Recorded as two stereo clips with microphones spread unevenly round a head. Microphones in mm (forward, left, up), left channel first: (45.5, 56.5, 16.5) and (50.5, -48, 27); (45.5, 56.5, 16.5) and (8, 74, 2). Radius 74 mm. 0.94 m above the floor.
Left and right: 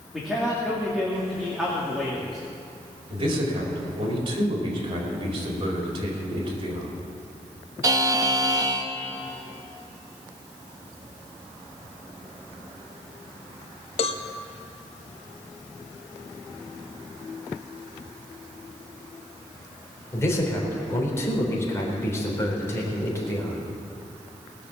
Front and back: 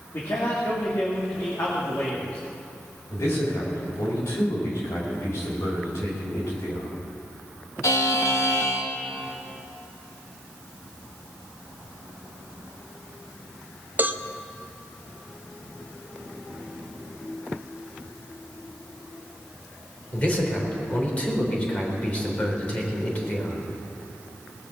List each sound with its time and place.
0.1 s a man speaking: straight ahead, 2.5 m
3.1 s a man speaking: 50° right, 4 m
7.8 s a buzzer: 30° right, 1.0 m
14.0 s a cowbell: 120° left, 0.6 m
20.1 s a man speaking: 30° left, 4 m